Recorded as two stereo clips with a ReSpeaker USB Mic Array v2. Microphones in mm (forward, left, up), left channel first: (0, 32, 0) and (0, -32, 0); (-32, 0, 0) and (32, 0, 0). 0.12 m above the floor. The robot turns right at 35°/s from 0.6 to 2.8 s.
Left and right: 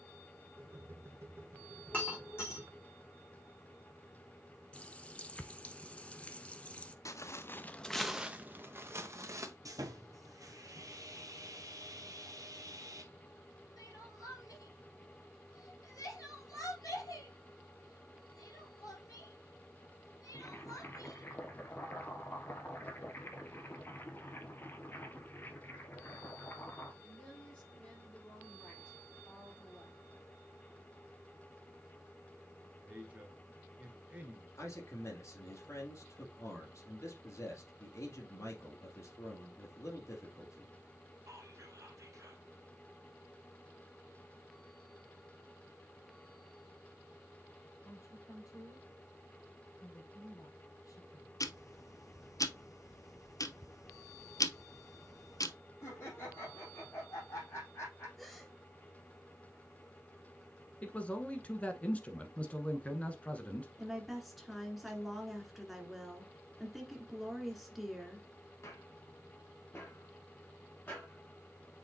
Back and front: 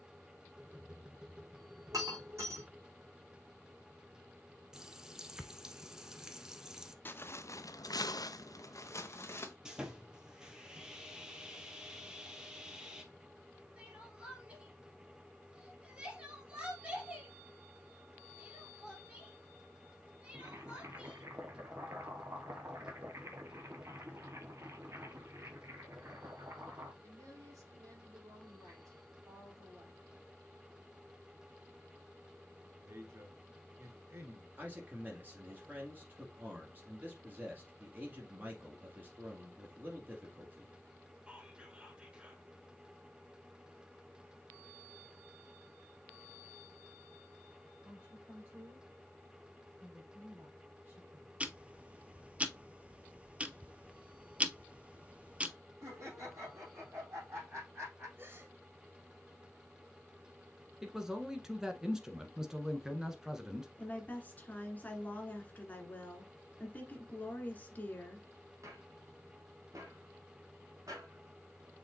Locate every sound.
1.9 s breaking glass: 20° left, 4.5 m; by 2.6 s 50° left, 4.5 m
4.7 s a running tap: 65° left, 0.7 m
7.0 s footsteps: 125° left, 0.9 m; by 9.5 s 125° right, 1.5 m
9.7 s sawing: 75° right, 1.4 m
13.8 s crying: 70° left, 4.5 m
20.3 s boiling: 40° left, 1.1 m
27.0 s a woman speaking: 20° left, 3.5 m
32.8 s a man speaking: 30° right, 2 m
34.6 s a man speaking: 60° left, 2.5 m
41.3 s whispering: 70° right, 3 m
47.8 s a woman speaking: 60° left, 4 m
51.4 s ticking: 70° left, 0.6 m
55.8 s laughter: 45° left, 4.5 m
58.2 s a gasp: straight ahead, 1.4 m
60.8 s a man speaking: 70° left, 1.1 m
63.8 s a woman speaking: 175° right, 1.8 m
68.6 s footsteps: 40° left, 2.5 m; by 71.8 s 25° left, 4.5 m